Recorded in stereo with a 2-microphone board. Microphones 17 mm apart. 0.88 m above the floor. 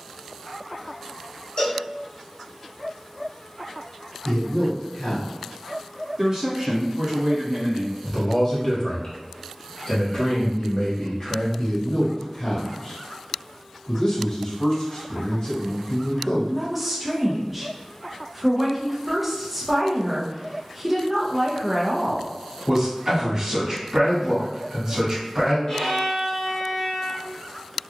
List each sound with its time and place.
1.6 s a cowbell: 60° left (ahead or behind), 1.4 m
4.2 s a man speaking: 65° left (ahead or behind), 1.4 m
6.2 s a man speaking: 35° right (ahead or behind), 1.5 m
8.0 s a man speaking: 35° left (ahead or behind), 1.4 m
11.6 s a man speaking: 50° left (ahead or behind), 1.5 m
16.5 s a woman speaking: 5° right (ahead or behind), 0.5 m
22.7 s a man speaking: 35° right (ahead or behind), 1.3 m
25.7 s a violin: 45° left (ahead or behind), 1.6 m